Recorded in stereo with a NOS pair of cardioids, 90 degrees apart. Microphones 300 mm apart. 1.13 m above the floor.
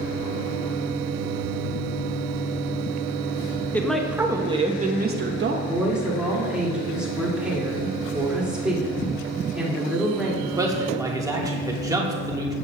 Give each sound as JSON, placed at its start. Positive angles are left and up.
{"t": 3.7, "sound": "a woman speaking", "azimuth_deg": 5, "distance_m": 1.0}
{"t": 5.7, "sound": "a woman speaking", "azimuth_deg": -5, "distance_m": 2.5}
{"t": 10.6, "sound": "a man speaking", "azimuth_deg": -10, "distance_m": 1.5}